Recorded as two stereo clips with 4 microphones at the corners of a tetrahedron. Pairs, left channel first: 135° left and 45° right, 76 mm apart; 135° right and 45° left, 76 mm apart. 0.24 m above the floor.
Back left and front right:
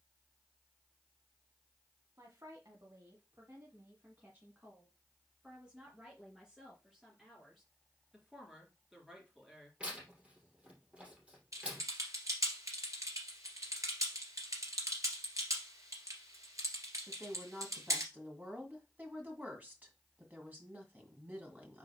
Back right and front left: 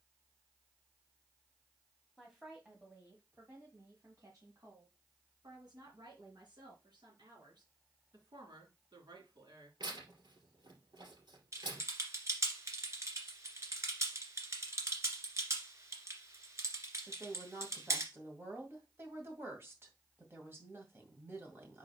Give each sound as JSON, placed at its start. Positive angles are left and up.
{"t": 2.2, "sound": "a woman speaking", "azimuth_deg": -40, "distance_m": 1.6}
{"t": 8.1, "sound": "a woman speaking", "azimuth_deg": 35, "distance_m": 3.0}
{"t": 9.8, "sound": "tearing paper", "azimuth_deg": 30, "distance_m": 3.0}
{"t": 11.5, "sound": "typing on a keyboard", "azimuth_deg": -5, "distance_m": 1.9}
{"t": 17.1, "sound": "a woman speaking", "azimuth_deg": 5, "distance_m": 1.9}